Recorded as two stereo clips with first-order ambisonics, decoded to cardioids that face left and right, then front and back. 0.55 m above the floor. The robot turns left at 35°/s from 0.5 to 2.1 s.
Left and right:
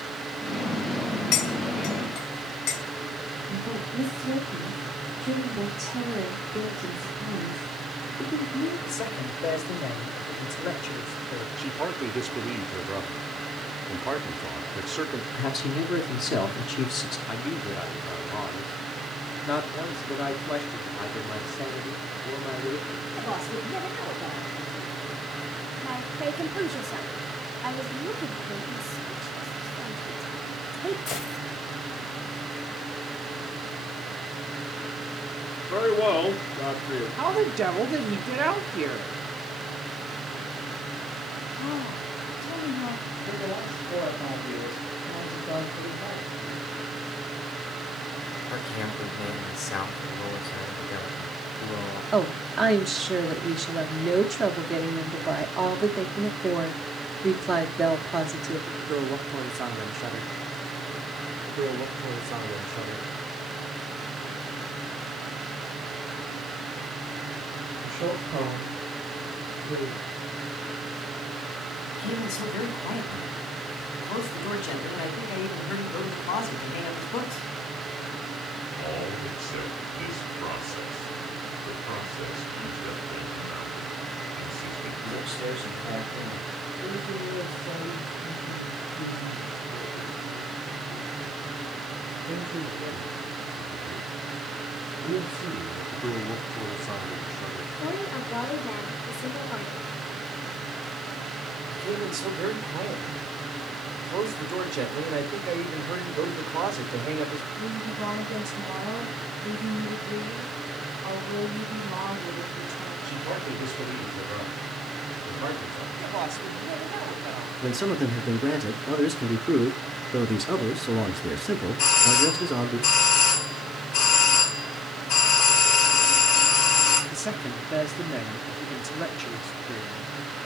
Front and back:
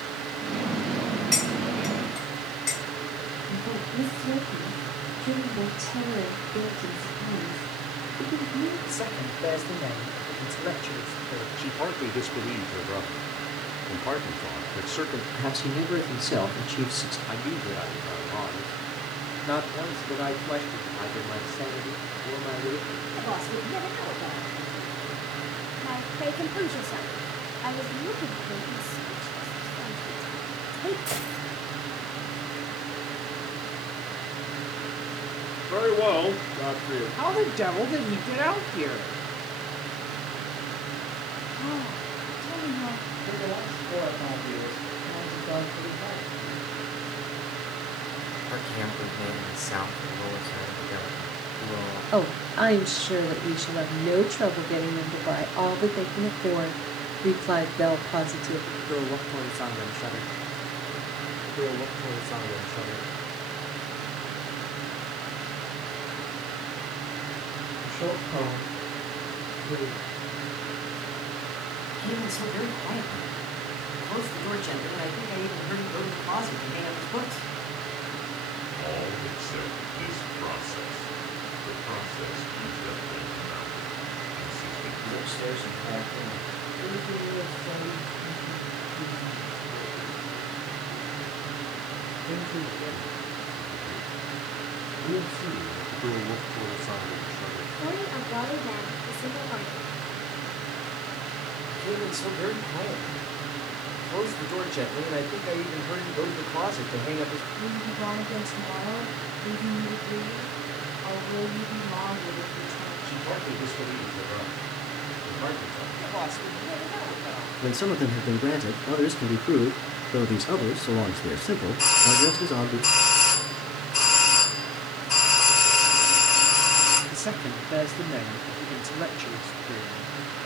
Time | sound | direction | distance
1.3 | cutlery clinking | 100° left | 1.2 m
3.5 | a woman speaking | straight behind | 1.6 m
8.8 | a man speaking | 60° left | 1.7 m
11.6 | a man speaking | 40° right | 0.6 m
15.3 | a man speaking | 95° left | 1.2 m
17.3 | a man speaking | 70° left | 0.7 m
23.1 | a woman speaking | 170° left | 1.2 m
25.8 | a woman speaking | 160° right | 0.9 m
31.1 | a gunshot | 140° left | 2.0 m
35.7 | a man speaking | 95° left | 1.4 m
37.2 | a woman speaking | 120° right | 0.6 m
41.6 | a woman speaking | 95° left | 3.5 m
43.2 | a man speaking | straight behind | 3.5 m
48.5 | a man speaking | 60° left | 1.7 m
52.1 | a woman speaking | 165° right | 0.8 m
58.8 | a man speaking | 100° right | 0.6 m
61.5 | a man speaking | 135° right | 1.2 m
67.8 | a woman speaking | 140° right | 2.5 m
71.9 | a man speaking | 100° left | 4.5 m
78.8 | a man speaking | 170° right | 5.5 m
85.0 | a man speaking | 165° right | 3 m
86.8 | a man speaking | 140° right | 7 m
92.3 | a man speaking | 150° right | 5 m
95.9 | a man speaking | 175° right | 1.1 m
97.8 | a woman speaking | 45° left | 1.0 m
101.7 | a man speaking | 145° right | 2 m
107.6 | a woman speaking | 150° right | 6 m
113.0 | a man speaking | 150° right | 7 m
116.0 | a woman speaking | 105° right | 1.2 m
117.6 | a man speaking | 10° right | 0.6 m
121.8 | a doorbell | 90° left | 3.5 m
127.1 | a man speaking | 175° right | 0.6 m